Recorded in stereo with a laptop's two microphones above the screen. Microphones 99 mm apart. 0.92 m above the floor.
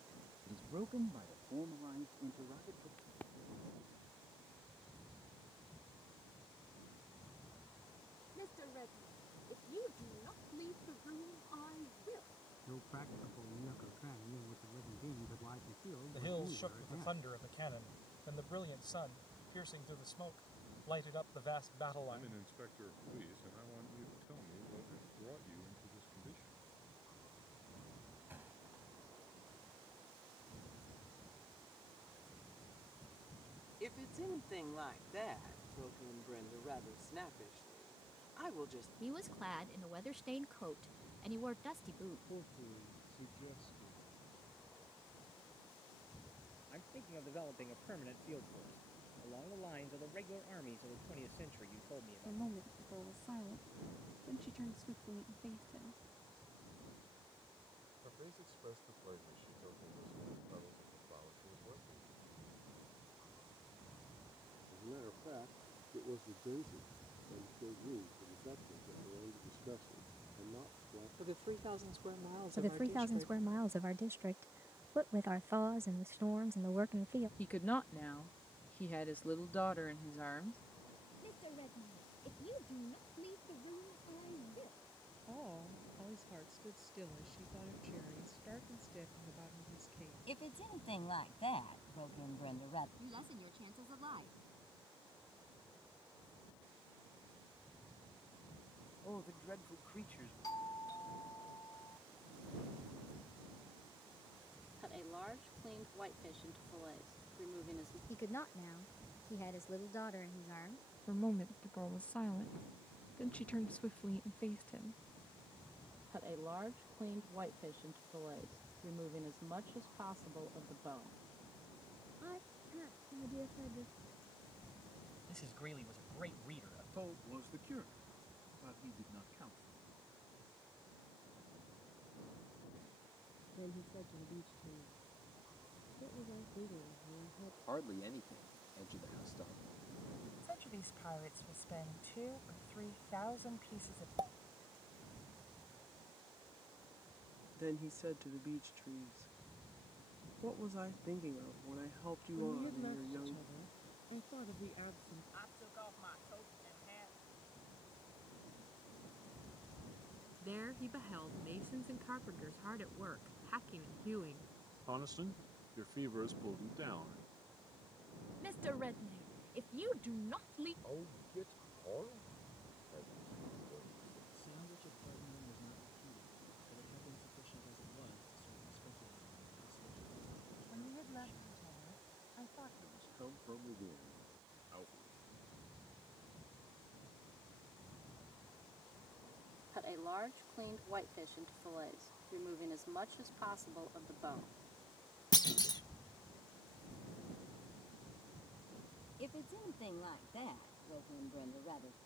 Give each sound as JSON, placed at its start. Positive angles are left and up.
{"t": 0.5, "sound": "a man speaking", "side_deg": -60}
{"t": 3.0, "sound": "a crack", "side_deg": 20}
{"t": 8.3, "sound": "a woman speaking", "side_deg": 35}
{"t": 12.7, "sound": "a man speaking", "side_deg": 35}
{"t": 16.1, "sound": "a man speaking", "side_deg": 45}
{"t": 22.1, "sound": "a man speaking", "side_deg": -20}
{"t": 28.3, "sound": "a thud", "side_deg": -20}
{"t": 33.8, "sound": "a woman speaking", "side_deg": 0}
{"t": 39.0, "sound": "a woman speaking", "side_deg": -5}
{"t": 42.3, "sound": "a man speaking", "side_deg": 70}
{"t": 46.7, "sound": "a man speaking", "side_deg": 20}
{"t": 52.2, "sound": "a woman speaking", "side_deg": 0}
{"t": 58.0, "sound": "a man speaking", "side_deg": -70}
{"t": 64.7, "sound": "a man speaking", "side_deg": -45}
{"t": 71.2, "sound": "a woman speaking", "side_deg": -80}
{"t": 72.6, "sound": "a woman speaking", "side_deg": -25}
{"t": 77.4, "sound": "a woman speaking", "side_deg": 15}
{"t": 81.2, "sound": "a woman speaking", "side_deg": 70}
{"t": 85.3, "sound": "a woman speaking", "side_deg": -5}
{"t": 90.3, "sound": "a woman speaking", "side_deg": 70}
{"t": 93.0, "sound": "a woman speaking", "side_deg": -60}
{"t": 99.0, "sound": "a man speaking", "side_deg": 15}
{"t": 100.4, "sound": "a doorbell", "side_deg": 40}
{"t": 104.8, "sound": "a woman speaking", "side_deg": 0}
{"t": 108.1, "sound": "a woman speaking", "side_deg": 25}
{"t": 111.1, "sound": "a woman speaking", "side_deg": 15}
{"t": 116.1, "sound": "a woman speaking", "side_deg": -25}
{"t": 122.2, "sound": "a woman speaking", "side_deg": -20}
{"t": 125.3, "sound": "a man speaking", "side_deg": 5}
{"t": 126.9, "sound": "a man speaking", "side_deg": -25}
{"t": 133.5, "sound": "a woman speaking", "side_deg": 75}
{"t": 137.7, "sound": "a man speaking", "side_deg": 40}
{"t": 140.4, "sound": "a woman speaking", "side_deg": 20}
{"t": 144.2, "sound": "a pop", "side_deg": -45}
{"t": 147.6, "sound": "a woman speaking", "side_deg": -25}
{"t": 152.4, "sound": "a woman speaking", "side_deg": 75}
{"t": 155.3, "sound": "a woman speaking", "side_deg": 20}
{"t": 160.4, "sound": "a woman speaking", "side_deg": -20}
{"t": 164.9, "sound": "a man speaking", "side_deg": -40}
{"t": 168.4, "sound": "a woman speaking", "side_deg": -20}
{"t": 170.8, "sound": "a man speaking", "side_deg": 15}
{"t": 174.3, "sound": "a man speaking", "side_deg": 75}
{"t": 180.7, "sound": "a woman speaking", "side_deg": 35}
{"t": 182.8, "sound": "a man speaking", "side_deg": -50}
{"t": 189.7, "sound": "a woman speaking", "side_deg": -30}
{"t": 195.3, "sound": "a clunk", "side_deg": 40}
{"t": 199.2, "sound": "a woman speaking", "side_deg": 70}